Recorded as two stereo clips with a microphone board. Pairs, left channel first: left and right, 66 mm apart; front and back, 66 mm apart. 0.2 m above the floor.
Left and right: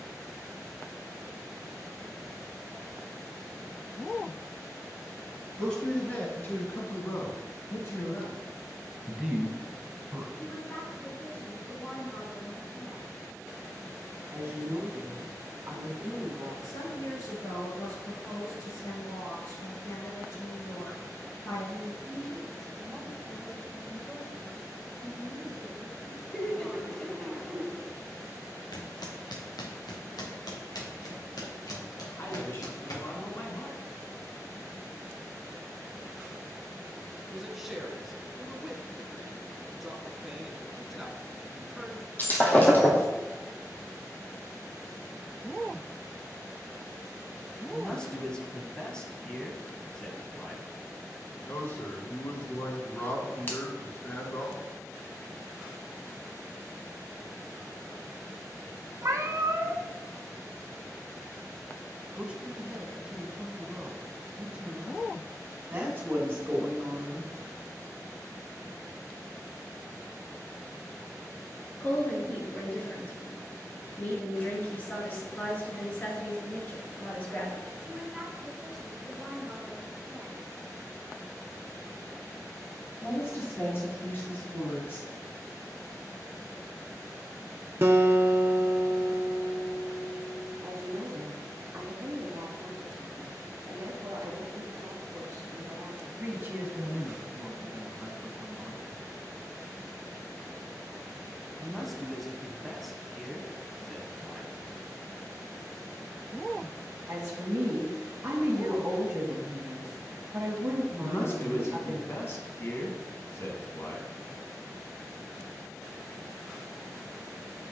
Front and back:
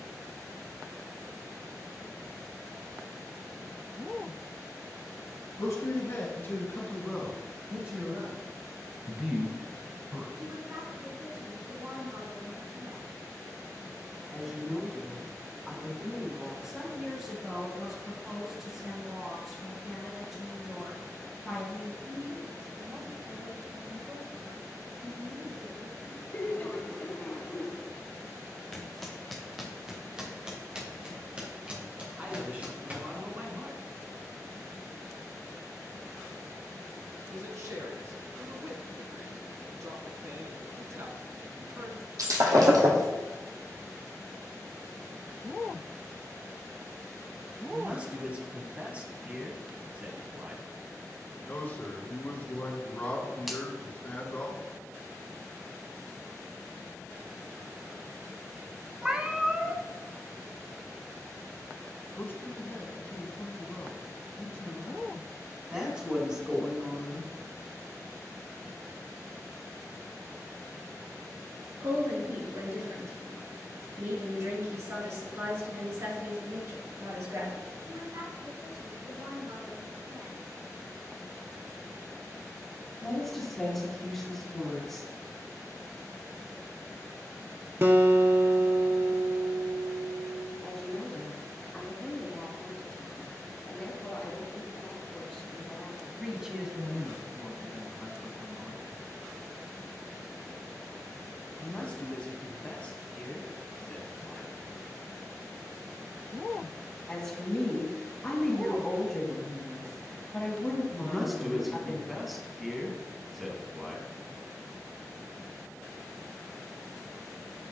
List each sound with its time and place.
5.6 s a man speaking: 15° left, 2.5 m; by 8.4 s 130° left, 2.5 m
9.1 s a man speaking: 145° right, 1.3 m
10.4 s a woman speaking: 140° left, 2.5 m
14.3 s a woman speaking: 95° right, 1.7 m
16.6 s a woman speaking: 95° left, 3.5 m
22.0 s a woman speaking: 175° left, 2.5 m
26.3 s laughter: 25° left, 1.1 m
28.7 s footsteps: 80° left, 1.3 m; by 33.2 s 115° left, 3.5 m
32.2 s a man speaking: 125° left, 2.5 m
37.2 s a man speaking: 175° right, 1.5 m
42.2 s breaking glass: 150° left, 1.8 m
47.7 s a man speaking: 150° left, 1.2 m
51.5 s a man speaking: 50° left, 2.5 m
53.5 s a finger snap: 95° left, 1.3 m
59.0 s a cat meowing: 110° right, 0.8 m
62.1 s a man speaking: 30° right, 1.2 m
65.7 s a woman speaking: 110° right, 2 m
71.8 s a woman speaking: 150° left, 3 m
77.8 s a woman speaking: 175° right, 2.5 m
83.0 s a woman speaking: 80° left, 2.0 m
87.8 s a guitar: 135° right, 0.6 m
90.6 s a woman speaking: 70° right, 1.3 m
96.2 s a man speaking: 110° right, 1.5 m
101.6 s a man speaking: straight ahead, 1.0 m
107.1 s a woman speaking: 65° right, 1.3 m
111.0 s a man speaking: 90° left, 1.5 m